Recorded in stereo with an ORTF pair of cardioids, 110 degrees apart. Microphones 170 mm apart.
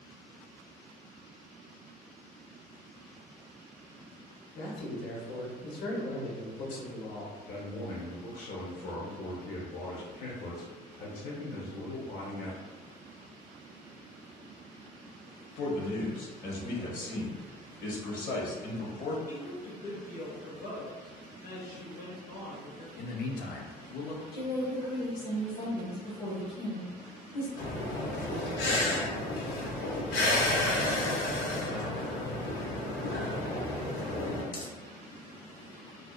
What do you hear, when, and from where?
4.5 s a man speaking: 70° left, 0.9 m
7.5 s a man speaking: 65° left, 0.7 m
15.6 s a man speaking: 60° left, 0.9 m
19.3 s a woman speaking: 65° left, 1.6 m
23.0 s a man speaking: 65° left, 0.6 m
24.3 s a woman speaking: 55° left, 0.9 m
27.6 s breathing: 65° left, 0.7 m
34.5 s a pop: 65° left, 1.0 m